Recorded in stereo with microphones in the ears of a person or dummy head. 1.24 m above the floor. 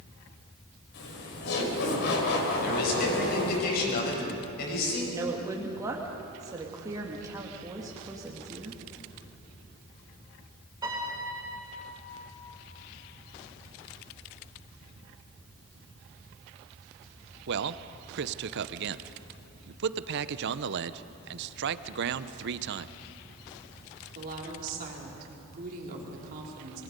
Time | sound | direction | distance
0.9 | laughter | 65° left (ahead or behind) | 5.5 m
2.6 | a man speaking | 60° left (ahead or behind) | 7 m
5.1 | a woman speaking | 20° right (ahead or behind) | 2 m
10.8 | a piano | 20° right (ahead or behind) | 4.5 m
17.5 | a man speaking | 60° right (ahead or behind) | 0.8 m
24.1 | a woman speaking | 50° right (ahead or behind) | 3.5 m